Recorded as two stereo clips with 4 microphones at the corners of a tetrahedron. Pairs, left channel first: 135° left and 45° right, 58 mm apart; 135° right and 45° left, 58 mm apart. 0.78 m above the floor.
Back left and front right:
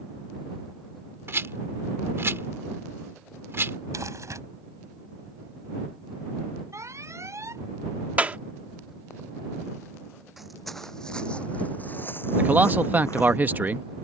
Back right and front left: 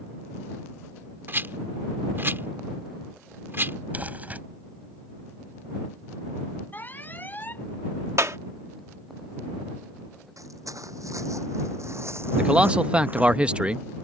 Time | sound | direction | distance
1.3 | a rattle | 5° right | ?
3.9 | crumpling | 20° right | ?
6.7 | an alarm | 80° right | ?
8.2 | a clap | 15° left | ?
10.4 | footsteps | 40° left | ?
12.4 | a man speaking | 10° right | ?